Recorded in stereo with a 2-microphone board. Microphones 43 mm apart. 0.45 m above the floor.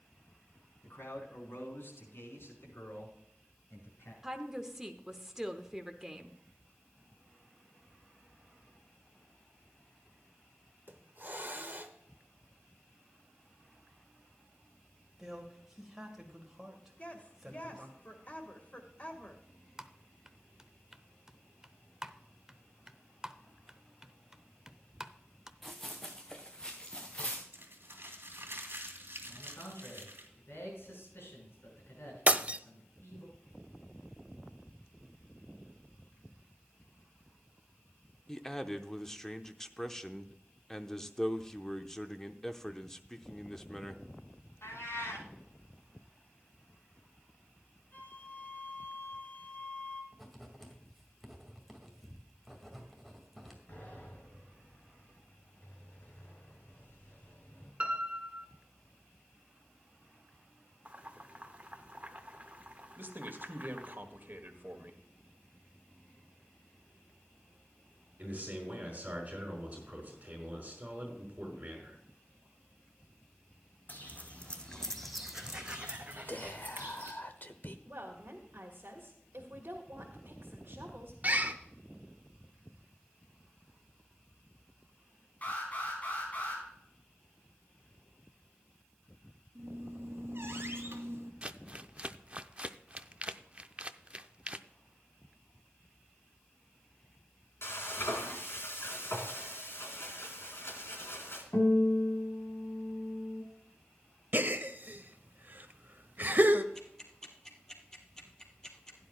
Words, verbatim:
The crowd arose to gaze at the girl and to pet. Hide and go seek was still the favorite game. Bill, he had a good heart. Yes, yes, forever, forever. On the contrary, vague suspicions that the cadet was some evil. He added with a strange expression, and as though he were exerting an effort in speaking in this manner, this thing is too damn complicated for me. In the same way, I saw our general once approach the table in a stolid, important manner. Dare to be. Well then, I says, if we don't want picks and shovels.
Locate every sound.
0.8 s a man speaking: 60° left (ahead or behind), 4 m; by 4.1 s 65° left (ahead or behind), 6 m
4.2 s a woman speaking: 10° right (ahead or behind), 0.9 m
10.9 s a hiss: 45° right (ahead or behind), 1.1 m
15.2 s a man speaking: 10° right (ahead or behind), 1.8 m
17.0 s a woman speaking: 35° left (ahead or behind), 2 m
19.8 s typing on a keyboard: 15° right (ahead or behind), 0.6 m
25.6 s running footsteps: centre (ahead or behind), 2 m; by 27.4 s 30° left (ahead or behind), 2.5 m
27.5 s crumpling: 55° right (ahead or behind), 2 m
29.3 s a man speaking: 60° left (ahead or behind), 6.5 m
32.3 s breaking glass: 30° right (ahead or behind), 0.5 m
38.3 s a man speaking: 10° left (ahead or behind), 0.7 m
44.6 s a cat meowing: 85° left, 5.5 m
47.9 s a flute: 40° left (ahead or behind), 3.5 m
50.1 s writing: centre (ahead or behind), 2.5 m
53.7 s a sliding door: 40° left (ahead or behind), 5.5 m
57.8 s a piano: 25° right (ahead or behind), 2.5 m
60.9 s boiling: 35° right (ahead or behind), 1.1 m
63.0 s a man speaking: 50° right (ahead or behind), 1.6 m
68.2 s a man speaking: 35° right (ahead or behind), 5 m
73.9 s footsteps: 45° left (ahead or behind), 1.9 m; by 77.1 s 50° right (ahead or behind), 2.5 m
76.3 s whispering: 45° left (ahead or behind), 1.2 m
77.8 s a woman speaking: 50° right (ahead or behind), 1.9 m
81.2 s a bird: 40° right (ahead or behind), 1.0 m
85.4 s an alarm: 35° left (ahead or behind), 6 m
89.5 s a squeak: 65° right (ahead or behind), 1.9 m
91.4 s crumpling: 30° right (ahead or behind), 0.5 m
97.6 s frying: 70° left (ahead or behind), 3.5 m
101.5 s a guitar: 70° left (ahead or behind), 4.5 m
104.3 s a gasp: 45° right (ahead or behind), 0.8 m
106.8 s ticking: 15° left (ahead or behind), 2.5 m